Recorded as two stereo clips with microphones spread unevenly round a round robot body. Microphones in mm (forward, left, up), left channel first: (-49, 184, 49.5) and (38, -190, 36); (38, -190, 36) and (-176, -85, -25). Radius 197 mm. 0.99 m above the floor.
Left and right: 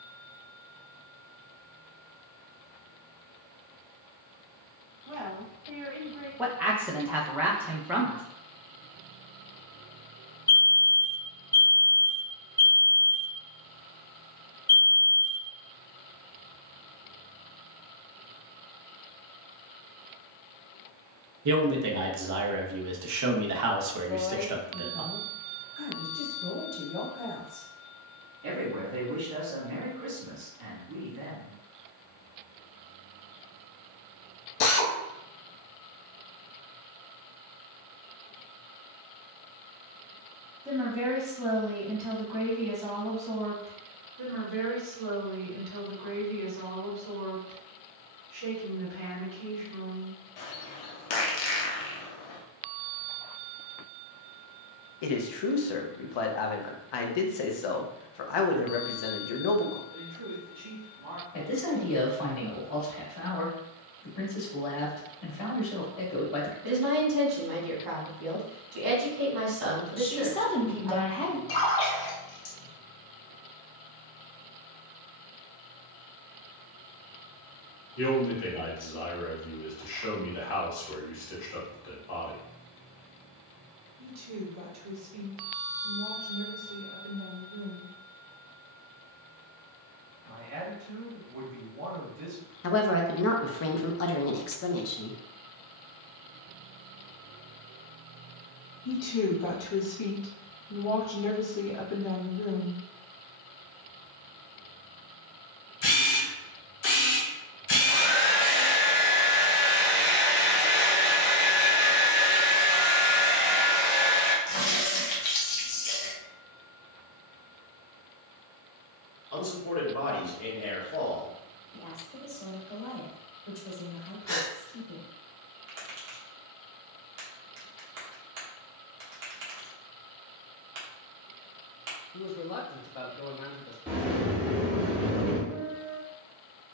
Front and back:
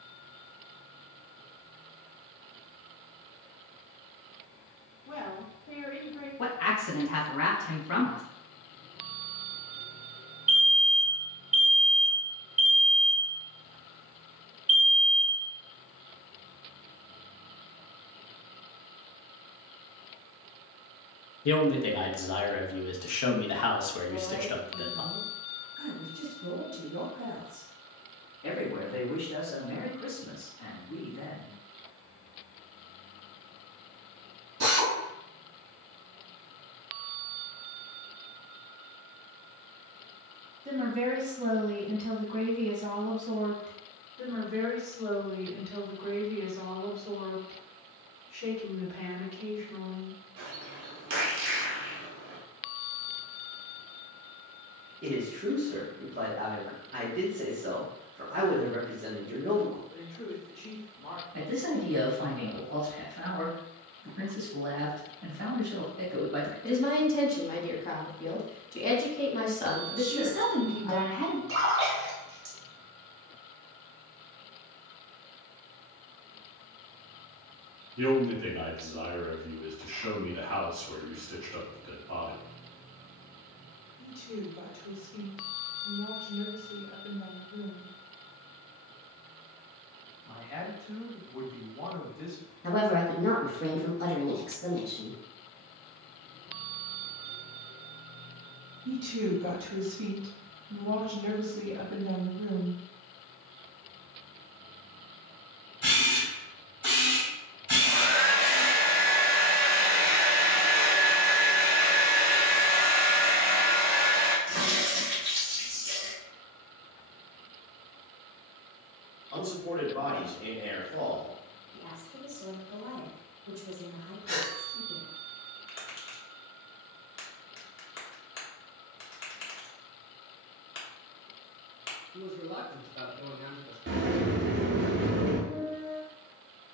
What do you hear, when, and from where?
5.1 s a woman speaking: 40° right, 0.8 m
6.4 s a man speaking: 5° left, 0.7 m
10.5 s a fire alarm: 175° left, 1.3 m
21.4 s a man speaking: 30° right, 0.7 m
24.0 s a woman speaking: 115° left, 1.8 m
28.4 s a man speaking: 30° right, 1.3 m
34.6 s a drill: 115° left, 0.7 m
40.6 s a woman speaking: 160° right, 0.9 m
44.2 s a woman speaking: 40° right, 1.9 m
50.4 s a bird: 135° left, 0.7 m
55.0 s a man speaking: 100° left, 0.7 m
59.9 s a man speaking: 80° right, 1.3 m
61.3 s a man speaking: 125° left, 1.7 m
66.6 s a woman speaking: 90° right, 1.5 m
70.0 s a woman speaking: 30° left, 0.7 m
71.5 s a splash: 135° left, 1.7 m
78.0 s a man speaking: 130° left, 1.6 m
84.0 s a woman speaking: 30° right, 1.3 m
90.2 s a man speaking: 30° right, 1.9 m
92.6 s a woman speaking: 45° left, 0.5 m
98.8 s a woman speaking: 135° left, 1.8 m
105.8 s a camera shutter: 50° left, 1.2 m
107.7 s a hair dryer: 130° left, 0.6 m
114.5 s a crack: 75° left, 1.0 m
119.3 s a man speaking: 60° left, 1.2 m
121.7 s a woman speaking: 110° left, 1.6 m
124.3 s a gasp: 20° left, 1.1 m
125.7 s tapping: 60° right, 1.3 m
132.1 s a man speaking: 130° left, 0.6 m
133.9 s a sliding door: 165° right, 0.6 m
135.5 s a piano: 75° right, 1.3 m